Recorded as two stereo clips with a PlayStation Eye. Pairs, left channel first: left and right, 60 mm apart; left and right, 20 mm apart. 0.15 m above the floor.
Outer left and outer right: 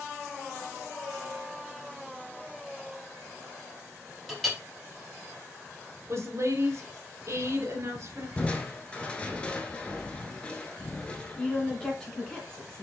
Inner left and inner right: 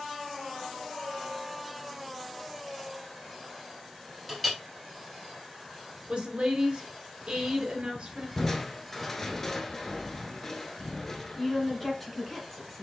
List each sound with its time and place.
4.3 s a clink: centre (ahead or behind), 2.5 m
6.1 s a woman speaking: 50° right (ahead or behind), 1.8 m
8.4 s crushing: 20° left (ahead or behind), 0.9 m
11.4 s a woman speaking: 15° left (ahead or behind), 1.9 m